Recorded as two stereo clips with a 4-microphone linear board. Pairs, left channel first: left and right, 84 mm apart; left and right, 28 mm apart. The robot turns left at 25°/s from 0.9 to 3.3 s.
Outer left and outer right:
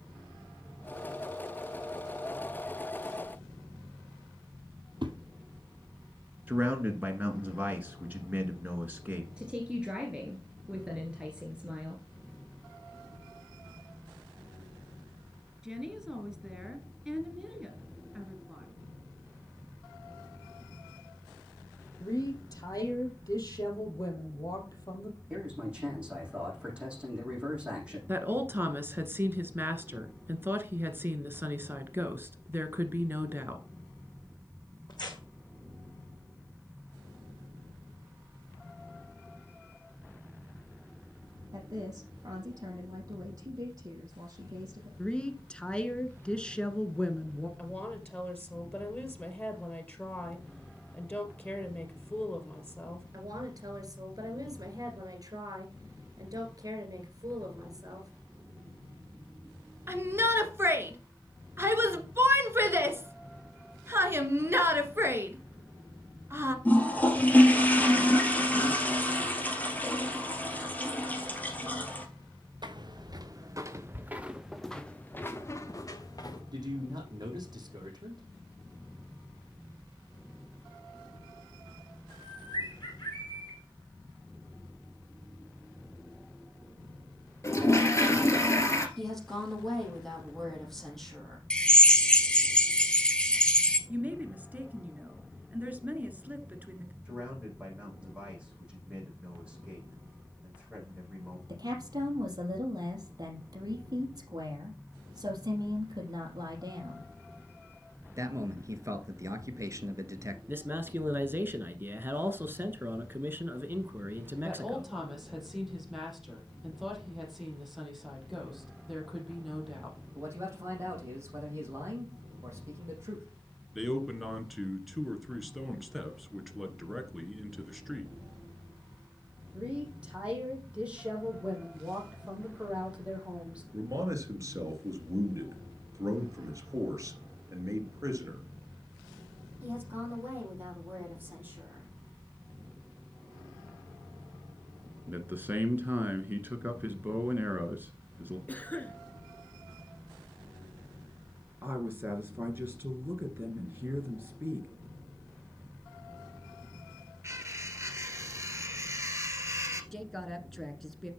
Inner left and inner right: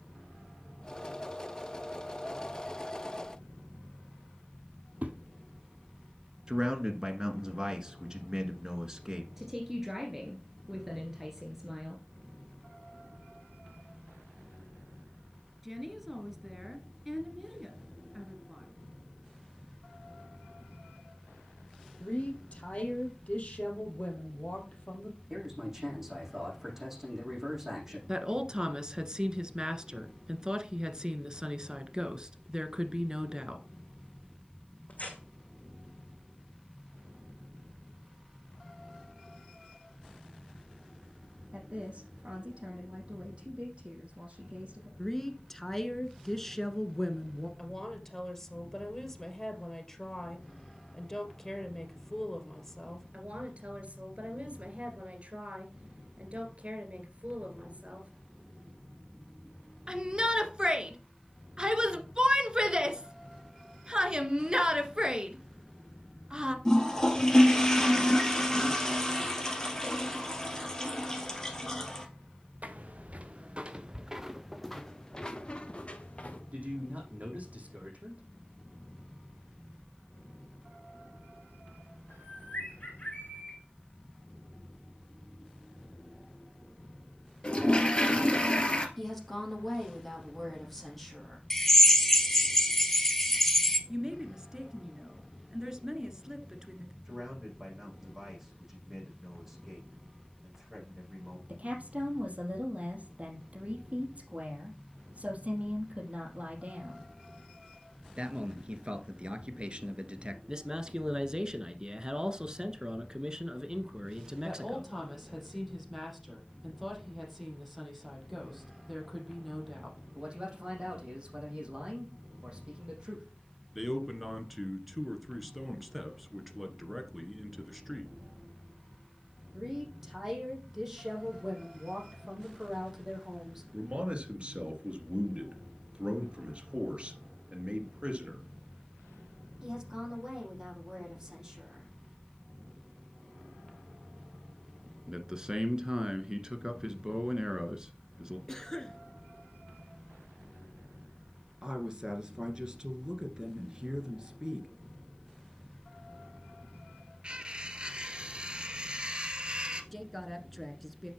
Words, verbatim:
Surrounded by mountains of ice which admit of no escape. To take you driving with an enticing smile. Jenny is always there, and Amelia, I replied. Three tired, disheveled women walked from the... Here's my chance, I thought, for testing the reverse action. That old Thomas had seen his master and thought he had seen the Sunnyside ghost, there could be no doubt. At this, Phronsie turned and wiped away two big tears while she gazed at the three tired, disheveled women. I want to tell her so, but I lose my head when I try, and don't care to make a fool of myself. I want to tell her so, but I lose my head when I try, and don't care to make a fool of myself. I'm not afraid! I was born for this! I am not afraid! Ah. Did you not notice discouragement? He has gone away without a word of censure. You may be mistaken, you know, and there's many a slip between the... Surrounded by mountains of ice which admit of no escape and threaten every moment. The capstone was a little less than three feet square, so Simeon could not lie down. That moment he felt that the occupation of a detective... This masculinization idea had also sent her on a commission of inquiry into Mexico. That old Thomas had seen his master and thought he had seen the Sunnyside ghost, there could be no doubt. What you have to find out is whether he is lying or speaking the truth. They opened onto two or three stone steps which led directly into the street. Three tired, disheveled women walked from the corral to their homes. Romanus himself was wounded, thrown from his horse, and made prisoner. He has gone away without a word of censure. And at the same time, he took up his bow and arrows. His I was satisfied just to look at them and hear them speak. Jake got up, dragged his big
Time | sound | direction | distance
5.0 | a thud | 70° right (ahead or behind) | 1.3 m
6.5 | a man speaking | 20° right (ahead or behind) | 1.3 m
9.4 | a woman speaking | 10° right (ahead or behind) | 1.7 m
15.6 | a woman speaking | 5° right (ahead or behind) | 1.9 m
22.0 | a woman speaking | 45° left (ahead or behind) | 3 m
25.3 | a man speaking | 15° right (ahead or behind) | 5.5 m
28.1 | a woman speaking | 25° right (ahead or behind) | 1.3 m
34.9 | tearing paper | 60° left (ahead or behind) | 2.5 m
41.5 | a woman speaking | 40° right (ahead or behind) | 4.5 m
45.0 | a woman speaking | 10° left (ahead or behind) | 1.1 m
47.6 | a woman speaking | 20° left (ahead or behind) | 2 m
53.1 | a woman speaking | 45° right (ahead or behind) | 2 m
59.9 | a shout | 30° right (ahead or behind) | 1.6 m
66.7 | a toilet flushing | 20° left (ahead or behind) | 2 m
72.6 | footsteps | 60° right (ahead or behind) | 1.8 m
76.5 | a man speaking | 55° right (ahead or behind) | 4 m
82.1 | a bird | 60° left (ahead or behind) | 4.5 m
87.4 | a toilet flushing | 35° left (ahead or behind) | 1.9 m
89.0 | a woman speaking | 5° left (ahead or behind) | 4.5 m
91.5 | a drill | 10° left (ahead or behind) | 1.6 m
93.9 | a woman speaking | 20° right (ahead or behind) | 1.4 m
97.0 | a man speaking | 15° right (ahead or behind) | 5 m
101.5 | a woman speaking | 50° right (ahead or behind) | 3 m
108.2 | a man speaking | 40° right (ahead or behind) | 1.3 m
110.5 | a man speaking | 25° right (ahead or behind) | 1.1 m
114.4 | a woman speaking | 5° right (ahead or behind) | 4.5 m
120.2 | a man speaking | 35° right (ahead or behind) | 5 m
123.8 | a man speaking | centre (ahead or behind) | 1.5 m
129.5 | a woman speaking | 15° right (ahead or behind) | 4 m
133.7 | a man speaking | 40° right (ahead or behind) | 2 m
139.6 | a woman speaking | 25° right (ahead or behind) | 5.5 m
145.1 | a man speaking | 25° right (ahead or behind) | 1.1 m
148.5 | a cough | 20° left (ahead or behind) | 1.3 m
151.6 | a woman speaking | 25° right (ahead or behind) | 1.7 m
157.2 | cutlery clinking | 35° right (ahead or behind) | 1.3 m
159.9 | a woman speaking | 5° left (ahead or behind) | 1.2 m